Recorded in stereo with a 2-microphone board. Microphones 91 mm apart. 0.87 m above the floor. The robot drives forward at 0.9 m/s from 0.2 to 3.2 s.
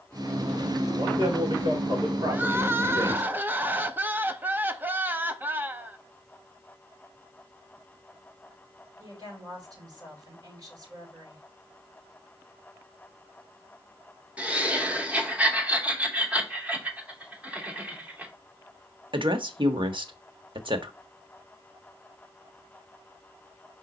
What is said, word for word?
One of them will become public property today. He again lost himself in anxious reverie. Address, humorist, et cetera.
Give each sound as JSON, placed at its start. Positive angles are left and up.
{"t": 1.0, "sound": "a man speaking", "side_deg": -65, "distance_m": 3.5}
{"t": 2.3, "sound": "crying", "side_deg": -20, "distance_m": 0.7}
{"t": 9.0, "sound": "a woman speaking", "side_deg": -45, "distance_m": 5.5}
{"t": 14.4, "sound": "laughter", "side_deg": -15, "distance_m": 3.0}
{"t": 19.1, "sound": "a woman speaking", "side_deg": -70, "distance_m": 1.2}